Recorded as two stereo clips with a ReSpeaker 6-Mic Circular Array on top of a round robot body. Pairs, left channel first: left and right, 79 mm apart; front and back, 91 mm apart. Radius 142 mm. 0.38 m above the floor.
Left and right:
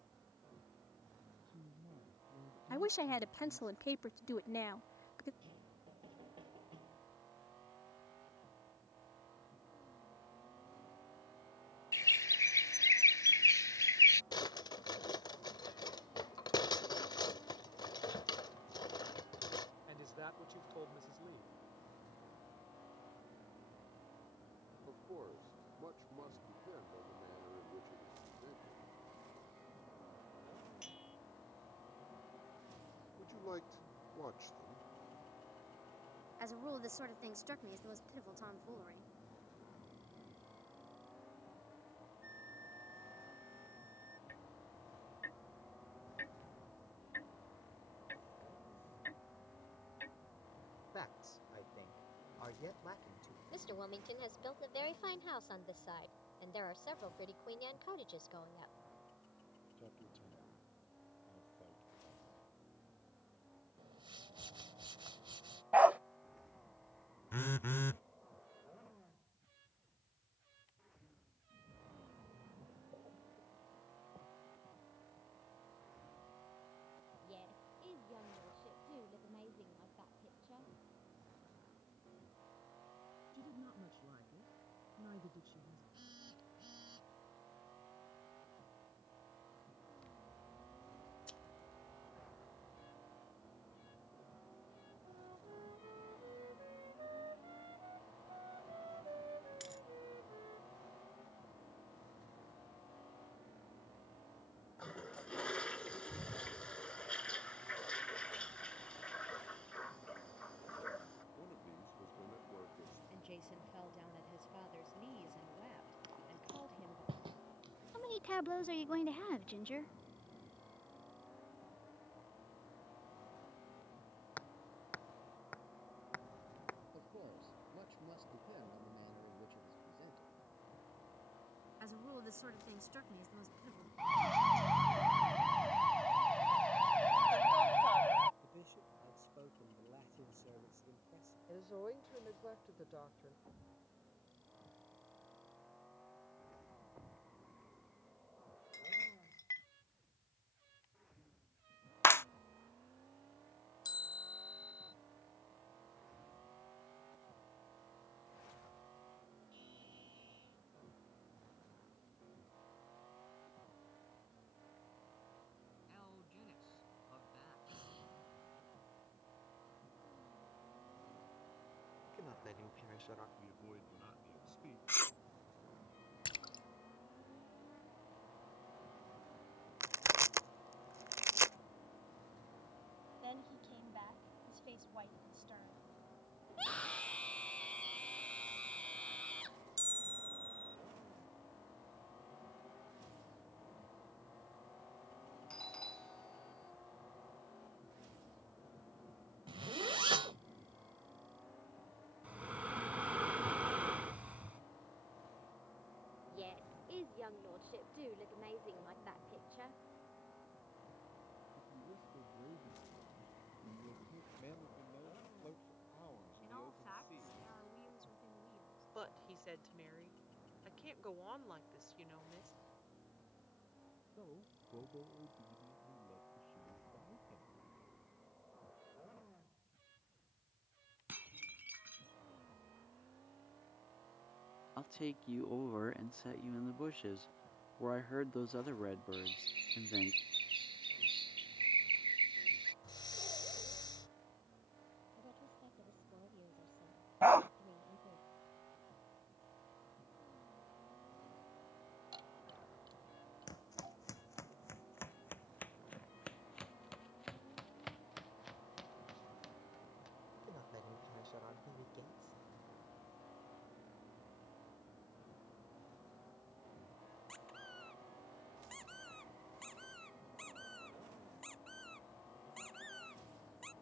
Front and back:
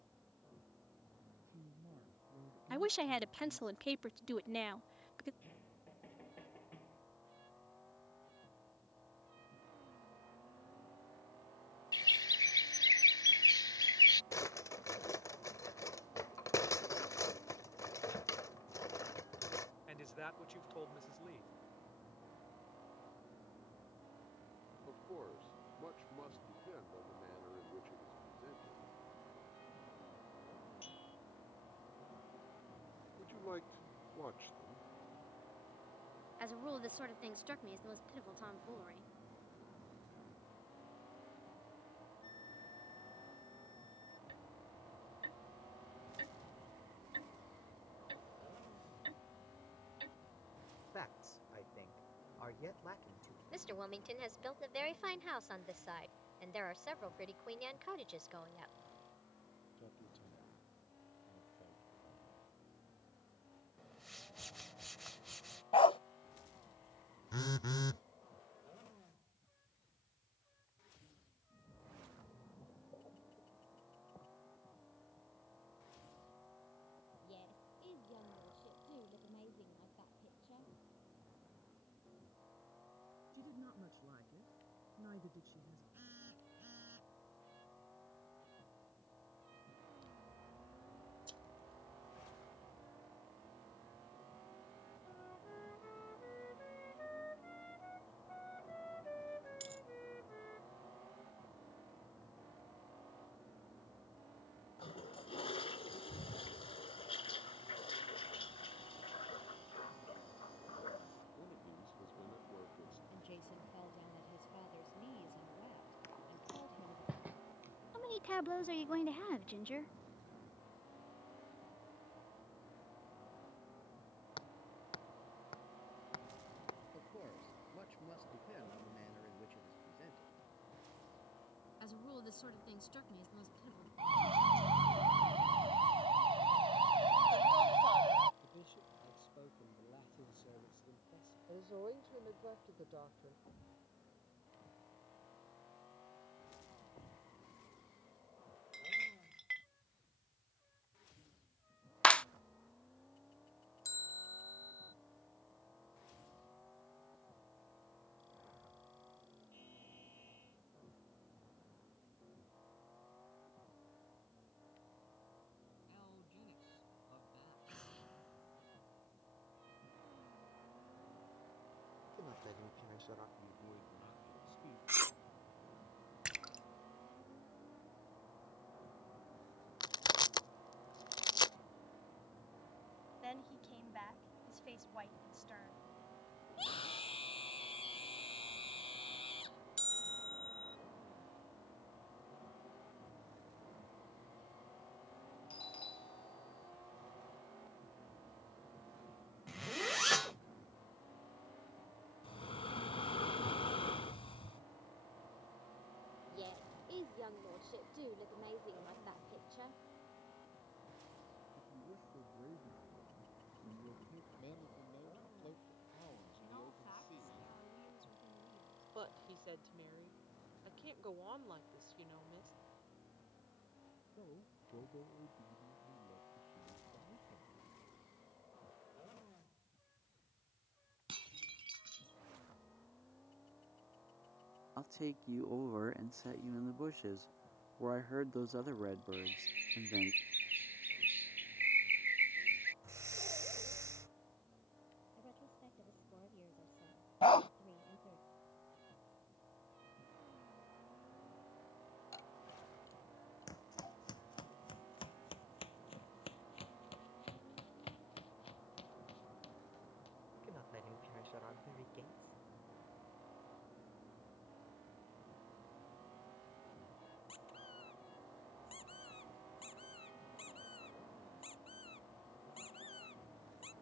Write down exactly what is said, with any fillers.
I wish I had a pencil and paper to do it now, because... And is that what you've told Missus Lee? Of course, much must depend on the manner in which it is presented. Would you like to watch them? As a rule, this sort of thing struck me as the most pitiful tomfoolery. Facts, I think, are yet lacking to it. Mister Wilmington has built a very fine house on this side, and there are several pretty Queen Anne cottages going up. Chapter ten. Yes, his young lordship do look amazing like that picture. She did not much like it. Neither did she hesitate. And Jason fell down at his father's knees and wept, and called him the... How many tableaus are you going to have, Ginger? Of course, much must depend on the manner in which it is presented. As a rule, this sort of thing struck me as the most pitiful... The bishop had spoken the Latin service impressively. It is owing to a neglect of the doctrine. Eugenics of that. I cannot let him finish that. We avoid vernacular speech. Then he came back, his face white and stern. Yes, his young lordship do look amazing like that picture. If you wish for gravy boiling, you will take men of the north float for hours in, in the open facts, sea. There are wheels within wheels. But, he said to Mary, I can't go on like this, you know, miss. So, Frodo obediently let the shoes guide him. I'll take you over and set you in the bushes, where I heard those other red birds, and then... The retrospective is four years or so. Three, I think. I cannot let him finish at our very gates.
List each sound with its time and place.
1.2 s a woman speaking: 120° right
2.7 s a woman speaking: 95° left
5.4 s knocking: 75° right
11.9 s a bird: 40° left
14.3 s a drawer: 55° left
19.9 s a man speaking: 85° right
24.9 s a man speaking: 105° right
30.8 s a bell: 10° right
33.2 s a man speaking: 60° left
36.4 s a woman speaking: 115° right
42.2 s a flute: 30° right
44.3 s ticking: 150° left
50.9 s a man speaking: 55° left
53.5 s a woman speaking: 95° left
59.8 s a man speaking: 10° left
63.8 s a whoosh: 90° right
65.7 s a dog barking: 20° right
67.3 s a phone buzzing: 30° left
71.5 s a splash: 65° right
77.2 s a woman speaking: 15° right
83.3 s a woman speaking: 130° right
85.9 s a phone buzzing: 115° right
90.0 s scissors: 165° left
95.0 s a flute: 80° right
99.6 s a dropped coin: straight behind
104.8 s a toilet flushing: 10° left
111.3 s a man speaking: 25° left
113.1 s a woman speaking: 10° right
116.0 s footsteps: 65° right; by 117.8 s 115° right
117.9 s a woman speaking: 45° left
124.4 s hammering: 20° left
126.9 s a man speaking: 80° right
131.8 s a woman speaking: 35° right
134.0 s a siren: straight behind; by 138.3 s 155° left
138.4 s a man speaking: 35° right
141.5 s a woman speaking: straight behind
143.4 s a thud: 25° right
148.7 s a clink: 100° left
152.0 s a clap: 65° left
153.8 s a bell: 55° left
159.5 s a buzzer: 65° right
165.9 s a man speaking: 5° left
167.7 s an explosion: 85° right
172.1 s a man speaking: 170° left
173.4 s a man speaking: 10° right
174.9 s cutlery clinking: 130° left
176.2 s a splash: 100° left
179.8 s crushing: 35° right
183.2 s a woman speaking: 95° right
186.5 s a scream: 15° left
189.8 s a bell: 80° right
195.5 s a doorbell: 10° left
199.5 s a zipper: 90° right
202.2 s breathing: 20° right
206.3 s a woman speaking: 160° right
211.6 s a man speaking: 125° right
214.4 s a man speaking: 20° left
216.4 s a woman speaking: 5° left
218.9 s a woman speaking: 170° right
224.2 s a man speaking: straight ahead
231.1 s dishes clattering: 160° right
234.8 s a man speaking: 160° left
239.1 s a bird: 110° right
242.8 s breathing: 120° left
245.2 s a woman speaking: 70° right
247.2 s a dog barking: 25° right
252.1 s a chime: 60° right
253.5 s footsteps: 50° left; by 260.1 s 10° right
260.4 s a man speaking: 110° right
267.3 s a squeak: 5° left